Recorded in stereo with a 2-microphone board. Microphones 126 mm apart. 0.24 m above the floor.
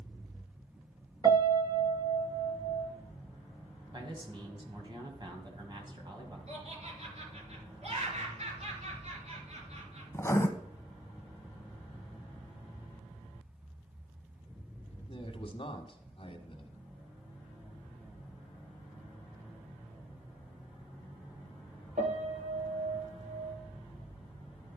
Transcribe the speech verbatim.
By this means, Morgiana found that her master Ali Baba Yeah, it was not, I admit.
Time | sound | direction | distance
1.2 | a piano | 30° right (ahead or behind) | 0.5 m
3.9 | a man speaking | 35° right (ahead or behind) | 1.9 m
6.5 | laughter | 60° right (ahead or behind) | 3 m
10.1 | writing | 20° left (ahead or behind) | 1.1 m
15.1 | a man speaking | 45° left (ahead or behind) | 1.3 m
22.0 | a piano | 75° right (ahead or behind) | 2.5 m